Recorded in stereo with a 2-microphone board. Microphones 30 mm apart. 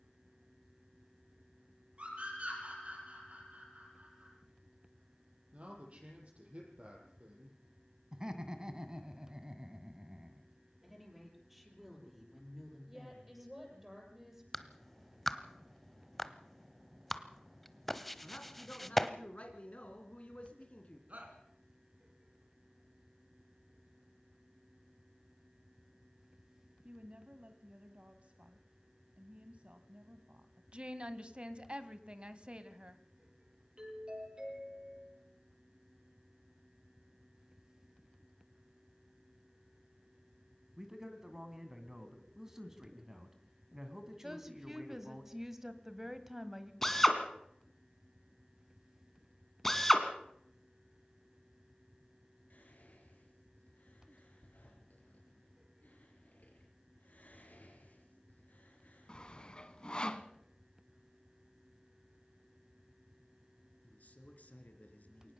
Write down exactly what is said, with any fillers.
Now the chance to hit that thing. At any rate, she will be when Newland Yet, marries. In what darkness... Perhaps you don't happen to rightly know who you were speaking to. Ah! He would never let the other dogs fight, and he himself never fought. Jane understands everything I say to her. We figured at the wrong end, I know, but we'll soon straighten it out. And I hope that you'll see your way to Those few visits used up the very time I... He was so excited that his knee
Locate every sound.
2.0 s a scream: 45° right (ahead or behind), 6.5 m; by 4.3 s 60° right (ahead or behind), 7.5 m
5.5 s a man speaking: 45° right (ahead or behind), 6.5 m
8.1 s laughter: 25° right (ahead or behind), 1.6 m
10.8 s a woman speaking: 5° right (ahead or behind), 6 m
12.9 s a woman speaking: 15° right (ahead or behind), 7.5 m
14.5 s a clap: 5° left (ahead or behind), 1.0 m
18.2 s a man speaking: 45° left (ahead or behind), 2.5 m
21.1 s a shout: 55° right (ahead or behind), 2.5 m
26.9 s a woman speaking: 45° right (ahead or behind), 1.3 m
30.7 s a woman speaking: 35° right (ahead or behind), 1.2 m
33.8 s a doorbell: 35° right (ahead or behind), 8.5 m
40.8 s a man speaking: 15° right (ahead or behind), 2.5 m
44.2 s a woman speaking: 10° right (ahead or behind), 1.6 m
46.8 s a drill: 10° left (ahead or behind), 2 m
52.5 s whispering: 70° left (ahead or behind), 5 m
59.1 s sawing: 30° left (ahead or behind), 1.0 m
63.8 s a man speaking: 65° left (ahead or behind), 3.5 m